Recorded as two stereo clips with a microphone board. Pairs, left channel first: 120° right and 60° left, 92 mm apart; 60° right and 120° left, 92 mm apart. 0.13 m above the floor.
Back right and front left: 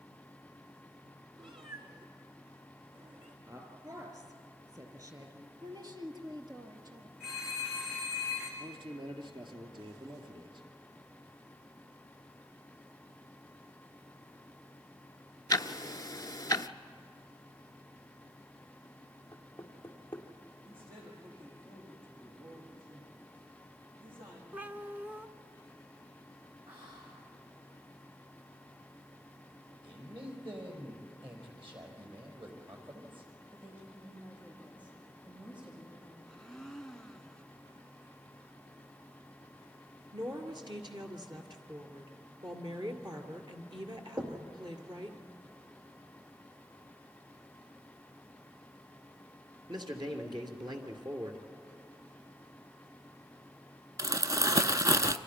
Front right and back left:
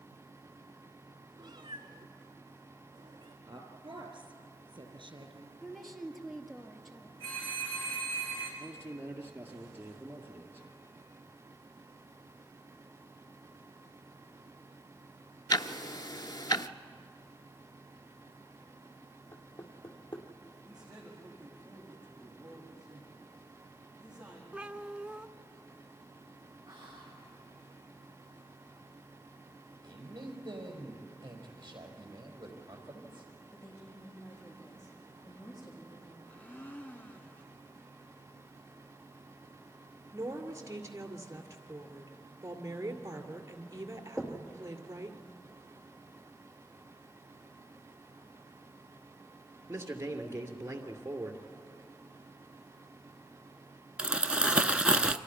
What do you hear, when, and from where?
1.4 s a cat meowing: 85° left, 1.4 m
3.5 s a woman speaking: 100° left, 3.5 m
5.6 s a woman speaking: 30° left, 2 m
7.2 s a phone ringing: 25° right, 5.5 m
8.6 s a man speaking: 55° left, 2.5 m
15.5 s ticking: 85° right, 0.6 m
19.3 s knocking: 55° right, 2.5 m
20.6 s a man speaking: 40° left, 7.5 m
24.5 s a cat meowing: 70° left, 0.6 m
26.7 s whispering: 80° left, 7 m
29.8 s a man speaking: 85° left, 4.5 m
33.5 s a woman speaking: 20° right, 8.5 m
36.2 s a blender: 50° right, 1.0 m
40.1 s a woman speaking: 70° left, 2 m
44.2 s knocking: 25° left, 2 m
49.7 s a man speaking: 65° left, 2.5 m
54.0 s crumpling: 50° left, 0.7 m